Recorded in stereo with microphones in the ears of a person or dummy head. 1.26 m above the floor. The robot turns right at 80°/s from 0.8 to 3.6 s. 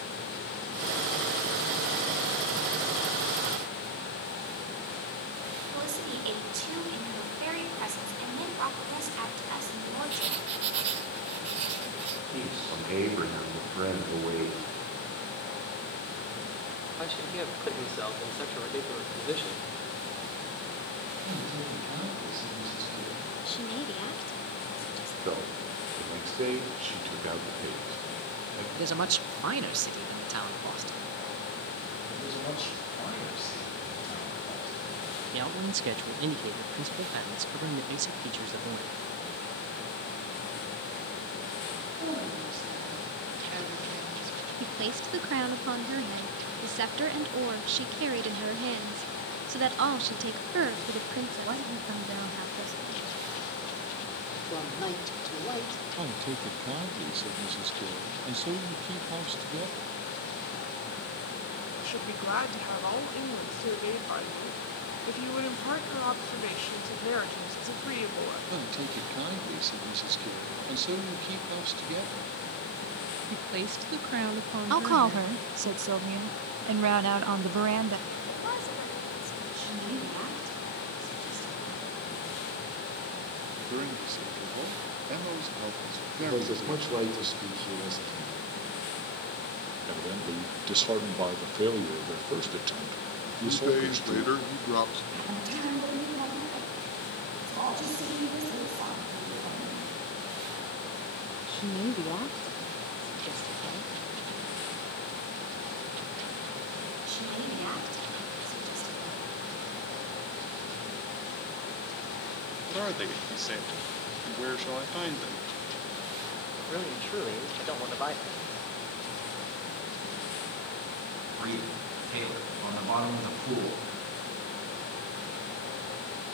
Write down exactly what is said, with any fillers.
Felicity ate two in her fairy presents and then brought the rest out to us in the orchard. He's from Abraham, the friend who waits. Why should he have put himself in such a ridiculous position? She may be acting. So, the next day, she took out the papers. It is a much finer city than the town of Boston. It is a much finer city than the town of Boston. The outline sketch will indicate the principal facets covering the basic features of the lake. He placed the crown upon her head, the scepter and orb she carried in her hands, so that all should take her for the princess. Why did you come down half this way? From night to light. I'll take it gladly, said Missus Gill, and so you keep house together. I should be glad to have all England surveyed by you, if you would impart your observations and narratives as agreeable. I'll take it kindly, said Missus Gill, and so you keep house together. He placed the crown upon her. I'll call her, said Sylvia, and ran out on the veranda. It was her. She may react. During this interval, Emma's health was very It was as much right to speak here as it can. Evidently, disheartened by the failure of their first attempt, two days later, he drops. She may react. Suggested Kate. She may react. Suggested Kate. What are they? He said. And where shall I find them? Really and truly, I don't want to buy them. Read, Taylor, on the bottom of the pool.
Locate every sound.
5.7 s a woman speaking: 70° right (ahead or behind), 5.5 m
10.1 s writing: 35° right (ahead or behind), 1.6 m
12.3 s a man speaking: 40° right (ahead or behind), 5 m
17.0 s a man speaking: 5° left (ahead or behind), 4 m
21.3 s a man speaking: 45° right (ahead or behind), 7.5 m
23.4 s a woman speaking: 30° left (ahead or behind), 1.8 m
25.2 s a man speaking: 35° right (ahead or behind), 4.5 m
28.8 s a man speaking: 70° right (ahead or behind), 0.9 m
32.1 s a man speaking: 35° left (ahead or behind), 7 m
35.3 s a man speaking: 60° right (ahead or behind), 0.6 m
41.9 s a woman speaking: 50° right (ahead or behind), 9.5 m
44.6 s a woman speaking: 55° right (ahead or behind), 0.8 m
51.4 s a man speaking: 50° right (ahead or behind), 1.8 m
54.5 s a man speaking: 25° left (ahead or behind), 3.5 m
56.0 s a man speaking: 20° right (ahead or behind), 0.6 m
61.8 s a woman speaking: 80° left, 2.5 m
68.5 s a man speaking: 55° right (ahead or behind), 2.5 m
73.3 s a woman speaking: 50° right (ahead or behind), 1.0 m
74.7 s a woman speaking: 85° right, 0.7 m
78.1 s a woman speaking: 80° left, 4 m
79.5 s a woman speaking: 80° right, 9.5 m
83.7 s a man speaking: 45° right (ahead or behind), 1.9 m
86.2 s a man speaking: 25° right (ahead or behind), 4.5 m
89.9 s a man speaking: 25° right (ahead or behind), 1.7 m
93.3 s a man speaking: 65° left (ahead or behind), 1.0 m
95.1 s a woman speaking: 45° right (ahead or behind), 10 m
101.5 s a woman speaking: 25° left (ahead or behind), 1.1 m
107.1 s a woman speaking: 75° right (ahead or behind), 6.5 m
112.7 s a man speaking: centre (ahead or behind), 2.0 m
116.7 s a man speaking: 10° left (ahead or behind), 1.9 m
121.4 s a man speaking: 80° right, 10 m